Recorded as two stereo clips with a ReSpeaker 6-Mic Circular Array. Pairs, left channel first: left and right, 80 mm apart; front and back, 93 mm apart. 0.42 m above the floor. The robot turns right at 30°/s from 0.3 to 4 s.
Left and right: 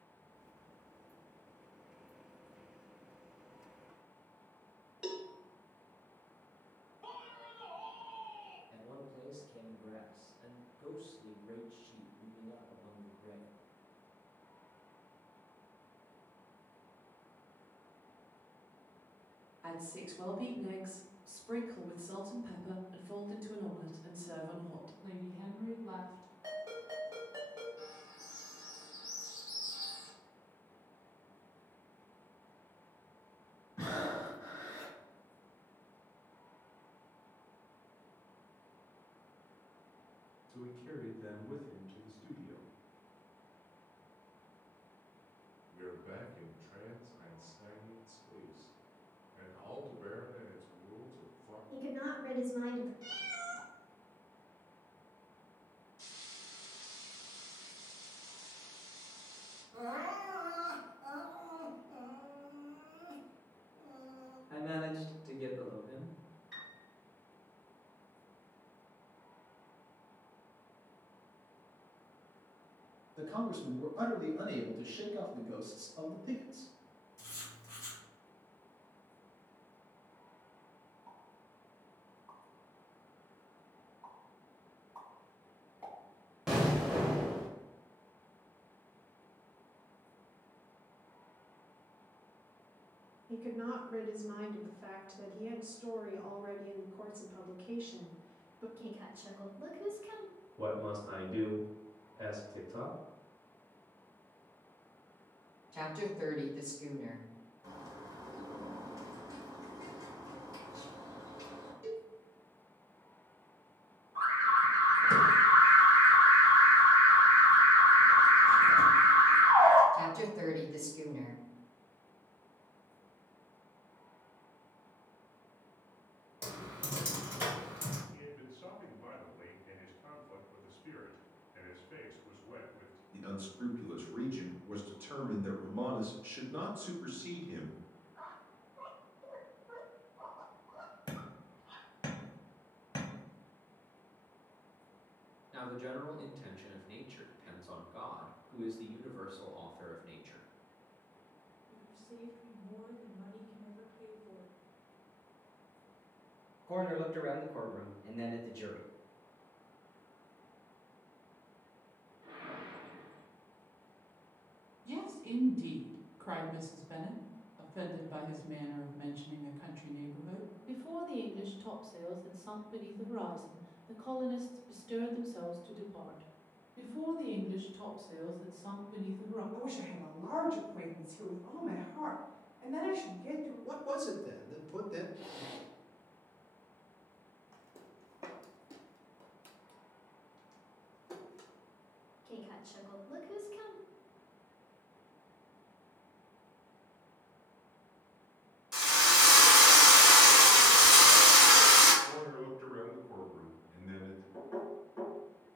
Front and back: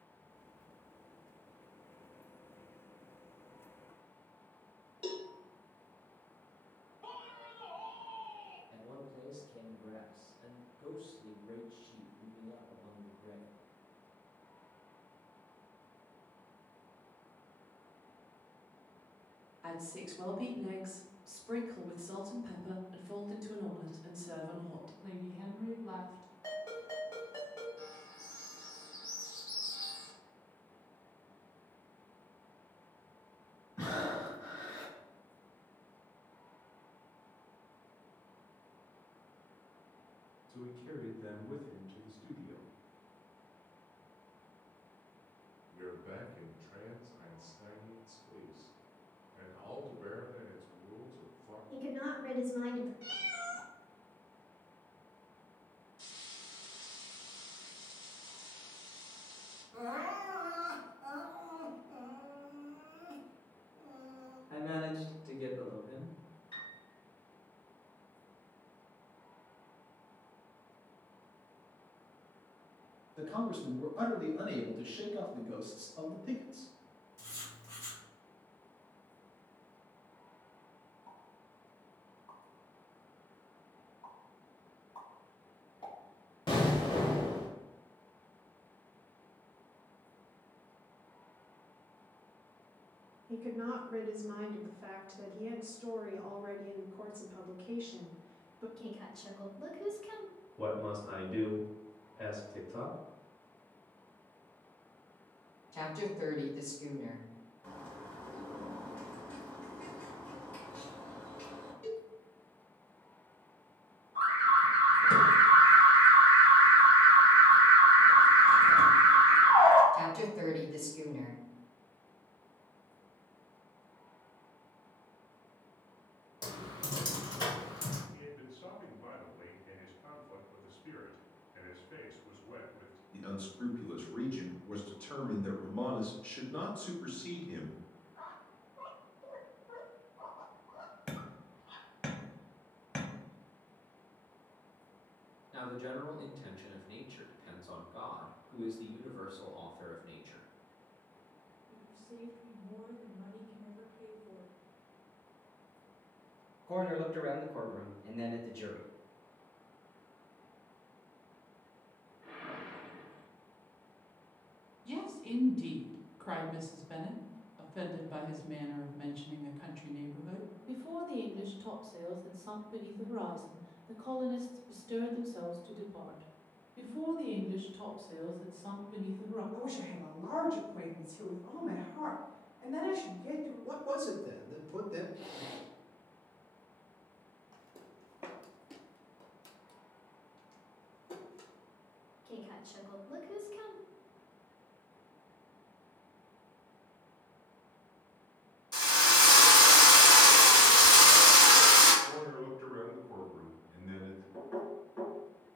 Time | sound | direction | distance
5.0 | a cowbell | 170° right | 0.6 m
7.0 | a man speaking | 35° left | 0.7 m
8.7 | a man speaking | 15° left | 2.0 m
19.6 | a woman speaking | 110° right | 1.0 m
25.0 | a woman speaking | 95° right | 1.6 m
26.4 | a ringtone | 50° right | 1.2 m
27.8 | a bird | 45° left | 1.8 m
33.8 | breathing | 45° left | 1.5 m
40.5 | a man speaking | straight ahead | 1.9 m
45.7 | a man speaking | 120° right | 1.5 m
51.7 | a woman speaking | 75° right | 1.5 m
53.0 | a cat meowing | 115° right | 0.9 m
56.0 | frying | 45° left | 1.6 m
59.7 | crying | 120° right | 0.7 m
64.5 | a man speaking | 5° left | 1.6 m
66.5 | a piano | 5° right | 1.9 m
73.2 | a man speaking | 105° right | 1.3 m
77.2 | writing | 50° left | 1.4 m
81.1 | a pop | 25° right | 1.1 m
86.5 | an explosion | 5° right | 1.1 m
93.3 | a woman speaking | 135° right | 0.8 m
98.8 | a woman speaking | 75° right | 0.9 m
100.6 | a man speaking | 90° right | 1.5 m
105.7 | a woman speaking | 20° right | 1.7 m
107.6 | a bird | 65° right | 0.9 m
111.8 | a cowbell | 60° right | 1.2 m
114.2 | an alarm | 30° right | 1.5 m
119.9 | a woman speaking | 90° right | 1.8 m
126.4 | typing on a keyboard | 30° right | 1.7 m
128.1 | a man speaking | 35° left | 1.8 m
133.1 | a man speaking | 60° right | 0.8 m
138.2 | a squeak | 5° right | 1.6 m
141.1 | hammering | 80° left | 0.7 m
145.5 | a man speaking | 10° right | 1.2 m
151.7 | a woman speaking | 175° right | 1.0 m
156.7 | a man speaking | 50° left | 1.4 m
162.2 | a whoosh | 80° right | 0.5 m
164.8 | a woman speaking | 80° right | 0.8 m
170.7 | a woman speaking | 160° right | 0.9 m
176.8 | a woman speaking | 70° right | 1.5 m
179.5 | a woman speaking | 30° right | 1.9 m
183.6 | a man speaking | 170° right | 0.8 m
185.1 | a zipper | 15° left | 1.2 m
187.5 | footsteps | 145° right | 0.9 m
192.2 | a woman speaking | 30° left | 0.9 m
198.7 | a drill | 10° right | 1.3 m
202.0 | a man speaking | 45° right | 1.8 m
204.3 | knocking | 55° left | 1.4 m